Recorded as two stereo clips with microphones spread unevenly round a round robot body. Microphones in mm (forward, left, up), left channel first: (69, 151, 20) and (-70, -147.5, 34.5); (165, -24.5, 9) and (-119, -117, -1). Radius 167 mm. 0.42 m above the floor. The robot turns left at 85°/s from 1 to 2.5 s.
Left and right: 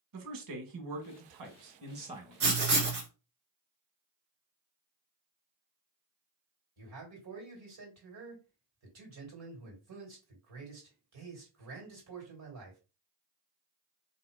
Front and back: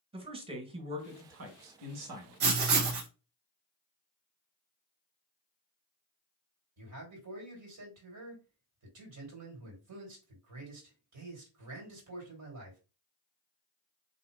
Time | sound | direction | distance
0.1 | a man speaking | 95° right | 1.5 m
2.4 | writing | 165° right | 1.2 m
6.8 | a man speaking | 150° right | 2.5 m